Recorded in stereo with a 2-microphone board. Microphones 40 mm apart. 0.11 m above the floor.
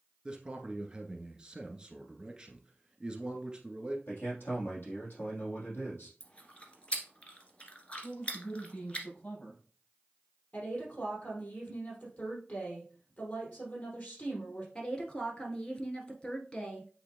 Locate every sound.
0.2 s a man speaking: 20° right (ahead or behind), 1.2 m
4.1 s a man speaking: 55° left (ahead or behind), 4 m
6.2 s chewing: 30° left (ahead or behind), 1.5 m
8.0 s a woman speaking: 35° left (ahead or behind), 4.5 m
10.5 s a woman speaking: 45° left (ahead or behind), 4 m
14.8 s a woman speaking: 25° left (ahead or behind), 1.4 m